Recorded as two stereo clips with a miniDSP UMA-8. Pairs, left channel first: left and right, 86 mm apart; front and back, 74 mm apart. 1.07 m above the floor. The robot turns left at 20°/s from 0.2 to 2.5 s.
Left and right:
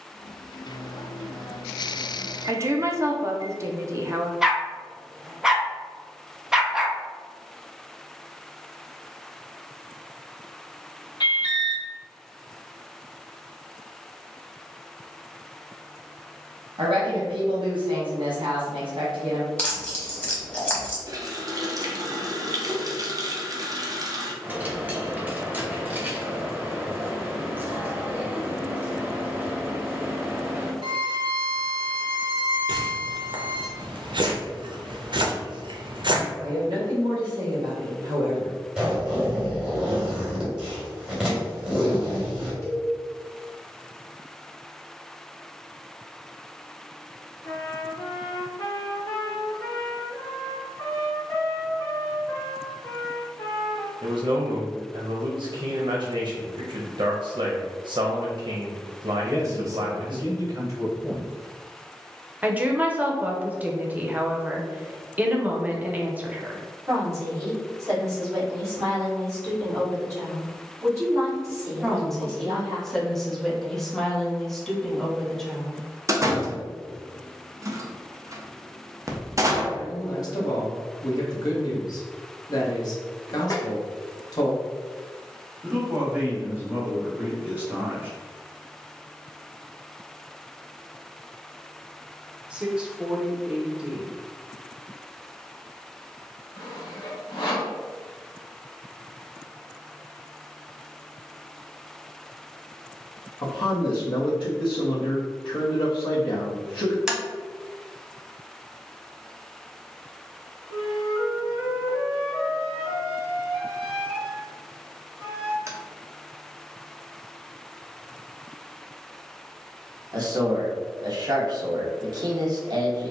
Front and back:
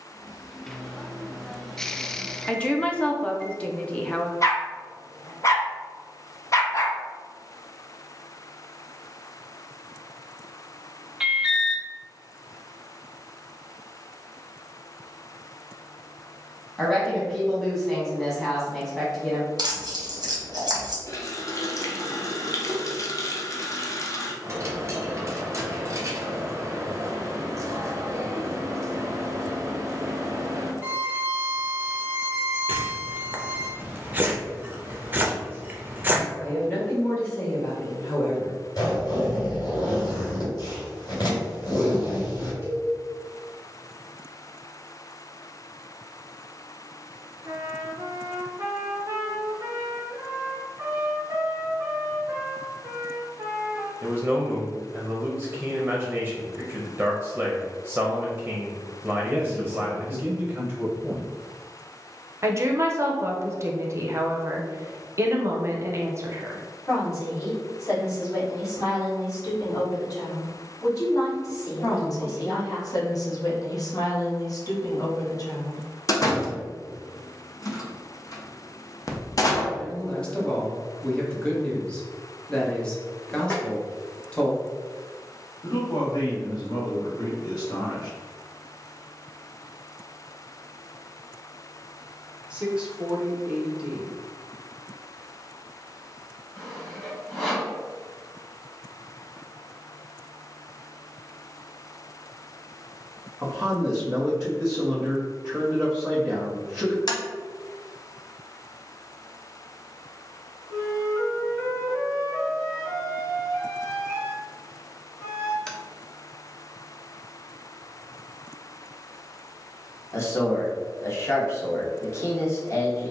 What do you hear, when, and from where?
0.7 s a microwave: 120° left, 1.3 m; by 3.5 s 85° left, 1.3 m
2.5 s a woman speaking: 65° right, 0.5 m
4.4 s a dog barking: 10° right, 0.5 m
11.2 s an alarm: 105° left, 0.6 m
16.8 s a woman speaking: 85° right, 1.0 m
19.6 s tearing paper: 160° left, 1.0 m
21.1 s a running tap: 45° right, 0.6 m
24.4 s a dropped coin: 155° right, 0.7 m
30.8 s a violin: 115° right, 0.6 m
32.7 s a whoosh: 115° right, 0.5 m
36.4 s a woman speaking: 60° right, 1.3 m
38.8 s a zipper: 15° right, 1.7 m
42.6 s a cowbell: 135° left, 1.7 m
47.4 s a trumpet: 135° left, 0.9 m
54.0 s a man speaking: 105° right, 0.6 m
59.2 s a man speaking: 115° right, 0.8 m
62.4 s a woman speaking: 155° right, 0.6 m
66.9 s a woman speaking: 40° right, 2.0 m
71.8 s a woman speaking: 5° left, 0.9 m
76.1 s a door slam: 40° right, 0.6 m
79.7 s a man speaking: 75° left, 1.0 m
83.5 s tapping: 45° left, 0.9 m
85.6 s a man speaking: 25° right, 1.4 m
92.5 s a woman speaking: 140° right, 0.7 m
96.5 s sawing: 90° left, 1.8 m
103.4 s a man speaking: 95° left, 0.9 m
107.1 s tapping: 10° right, 0.7 m
110.7 s a flute: 25° right, 1.6 m
115.7 s tapping: 75° right, 0.5 m
120.1 s a man speaking: 50° right, 1.0 m